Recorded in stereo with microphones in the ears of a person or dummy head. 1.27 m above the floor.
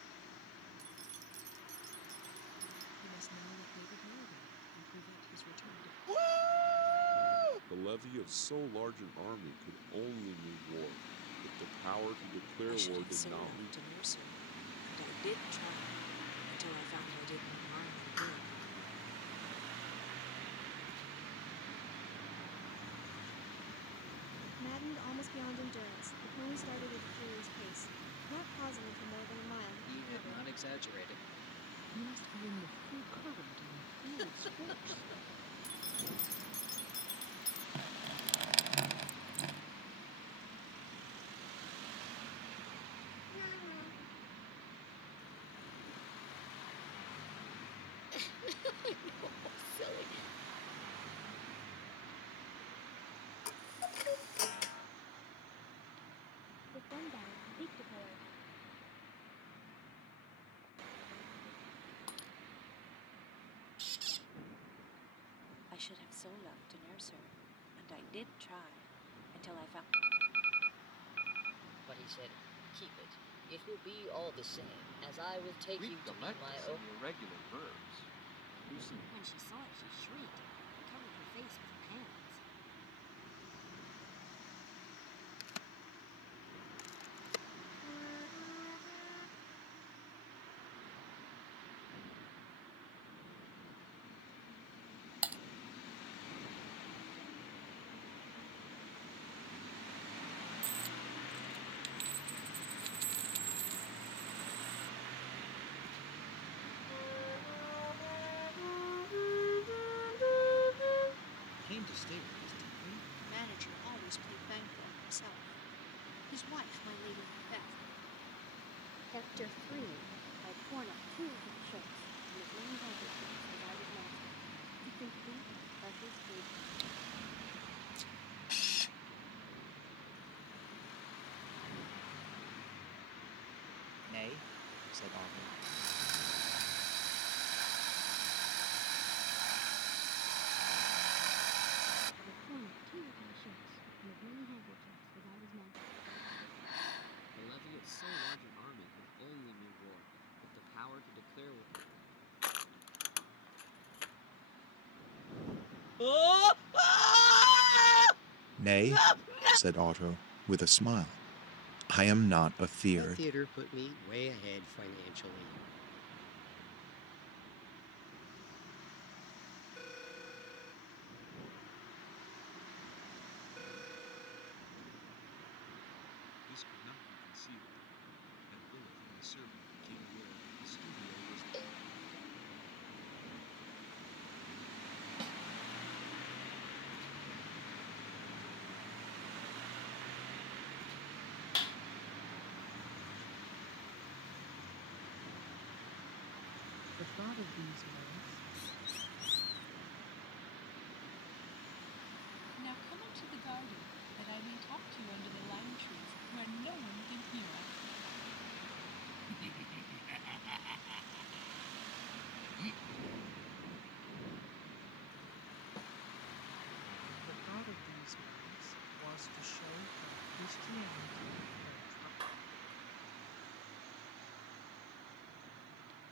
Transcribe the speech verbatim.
You must now repay with Norway and prevent his return to... The levy of so large an army could only mean war, but the power to declare war did so not mean... to nurse her, and I did try, until I found I did more harm than good. Maddened almost beyond endurance, the pony started at a furious pace, not pausing for more than a mile. He had not exaggerated. You must be in the full current and full force. Silly. With one battle, complete declared. I should have so loved to nurse her, and I did try, until I found... But he said, keep it. It will be all the same, as I will take you to be my own... irregular verbs. Lucy. When she saw it, she shrieked and covered her face with her hands. To stay with us, didn't we? Manager always played banquet himself. His wife, my Lady Macbeth. Chapter three. I torn up two of his shirts and the green velvet shirts as I was master. To complete by his favor. Nay, said Arthur. The levy of so large an army could only mean war, but the power to declare war. Nay, said Otto, with a smile. I am not afeard. The theater put me way ahead financially. This could not be conceived, and Lilith and the servant became aware that the studio was... The thought of these words... Now come into the garden, that I may talk to you under the lime trees, where no one can hear us. The thought of these words was to show how Christianity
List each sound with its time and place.
0.8 s keys jangling: 45° right (ahead or behind)
3.0 s a woman speaking: 70° left (ahead or behind)
6.1 s a shout: 40° right (ahead or behind)
7.7 s a man speaking: 70° right (ahead or behind)
12.7 s a woman speaking: 70° left (ahead or behind)
18.2 s a clap: 85° left
24.6 s a woman speaking: 25° left (ahead or behind)
29.9 s a man speaking: 50° left (ahead or behind)
31.9 s a woman speaking: 10° right (ahead or behind)
34.1 s laughter: 55° left (ahead or behind)
35.6 s keys jangling: 20° left (ahead or behind)
37.8 s dripping: 40° right (ahead or behind)
43.3 s a child speaking: 35° left (ahead or behind)
48.1 s a giggle: 50° left (ahead or behind)
53.5 s a chime: 45° left (ahead or behind)
56.7 s a woman speaking: 10° left (ahead or behind)
62.1 s breaking glass: 80° left
63.8 s a squeak: 30° right (ahead or behind)
65.7 s a woman speaking: centre (ahead or behind)
69.9 s an alarm: 10° right (ahead or behind)
71.9 s a man speaking: 5° right (ahead or behind)
75.8 s a man speaking: 5° left (ahead or behind)
79.1 s a woman speaking: 20° right (ahead or behind)
85.4 s a crack: 80° left
87.8 s a flute: 20° left (ahead or behind)
95.2 s typing on a keyboard: 10° right (ahead or behind)
100.6 s a dropped coin: 30° right (ahead or behind)
106.9 s a flute: 30° left (ahead or behind)
111.6 s a man speaking: 40° left (ahead or behind)
113.2 s a woman speaking: 50° left (ahead or behind)
119.1 s a woman speaking: 15° left (ahead or behind)
120.4 s a woman speaking: 10° right (ahead or behind)
126.5 s chewing: 60° right (ahead or behind)
128.5 s a drill: 50° left (ahead or behind)
134.1 s a man speaking: 45° right (ahead or behind)
135.6 s sawing: 65° right (ahead or behind)
142.2 s a woman speaking: 25° right (ahead or behind)
146.1 s breathing: 75° left (ahead or behind)
147.4 s a man speaking: 65° left (ahead or behind)
151.7 s crushing: 85° left
156.0 s a scream: 35° left (ahead or behind)
158.6 s a man speaking: 40° right (ahead or behind)
163.0 s a man speaking: 55° left (ahead or behind)
169.8 s a phone ringing: centre (ahead or behind)
176.5 s a man speaking: 60° left (ahead or behind)
181.5 s a cowbell: 25° left (ahead or behind)
185.2 s a snare drum: 25° right (ahead or behind)
191.6 s a clap: 25° left (ahead or behind)
197.0 s a woman speaking: 75° right (ahead or behind)
198.5 s a siren: 45° left (ahead or behind); by 199.7 s 40° left (ahead or behind)
202.6 s a woman speaking: 25° left (ahead or behind)
209.3 s laughter: 5° right (ahead or behind)
215.8 s a snare drum: 20° left (ahead or behind)
217.3 s a woman speaking: 70° left (ahead or behind)
222.2 s a clap: 30° right (ahead or behind)